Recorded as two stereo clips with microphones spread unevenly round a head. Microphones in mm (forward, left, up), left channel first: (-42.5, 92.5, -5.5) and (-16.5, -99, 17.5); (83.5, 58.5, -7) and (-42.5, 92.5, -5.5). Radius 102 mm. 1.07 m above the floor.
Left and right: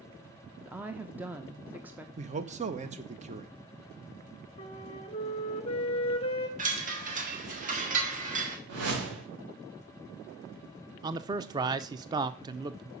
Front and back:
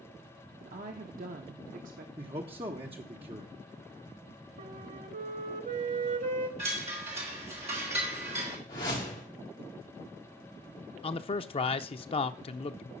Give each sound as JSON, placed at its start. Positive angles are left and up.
{"t": 0.6, "sound": "a woman speaking", "azimuth_deg": -165, "distance_m": 0.7}
{"t": 2.2, "sound": "a man speaking", "azimuth_deg": -135, "distance_m": 1.1}
{"t": 4.6, "sound": "a flute", "azimuth_deg": 160, "distance_m": 1.2}
{"t": 6.6, "sound": "a chime", "azimuth_deg": -135, "distance_m": 2.0}
{"t": 8.7, "sound": "a whoosh", "azimuth_deg": -55, "distance_m": 4.5}
{"t": 11.0, "sound": "a man speaking", "azimuth_deg": -10, "distance_m": 0.5}